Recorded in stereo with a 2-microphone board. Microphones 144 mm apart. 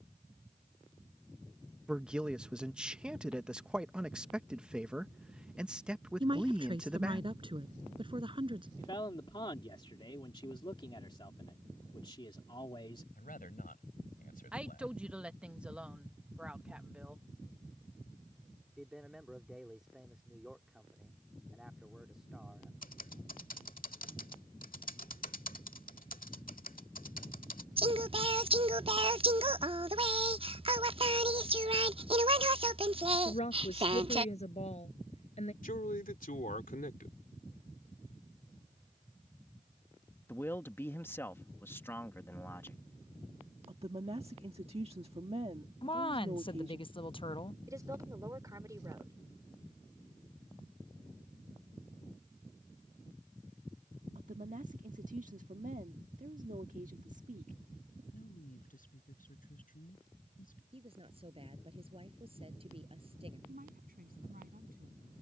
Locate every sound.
1.9 s a man speaking: 5° right (ahead or behind)
6.2 s a woman speaking: 35° right (ahead or behind)
8.8 s a man speaking: 35° left (ahead or behind)
13.2 s a man speaking: 80° left
14.5 s a woman speaking: 10° right (ahead or behind)
18.8 s a man speaking: 5° right (ahead or behind)
22.8 s typing on a keyboard: 75° left (ahead or behind)
27.8 s singing: 40° right (ahead or behind)
33.2 s a woman speaking: 50° left (ahead or behind)
35.6 s a man speaking: 75° left (ahead or behind)
40.3 s a man speaking: 15° left (ahead or behind)
43.7 s a woman speaking: 45° right (ahead or behind)
45.8 s a woman speaking: 35° left (ahead or behind)
47.7 s a woman speaking: 25° right (ahead or behind)
54.1 s a woman speaking: 65° right (ahead or behind)
58.1 s a woman speaking: 70° left (ahead or behind)
60.7 s a woman speaking: 40° right (ahead or behind)
63.5 s a woman speaking: 85° right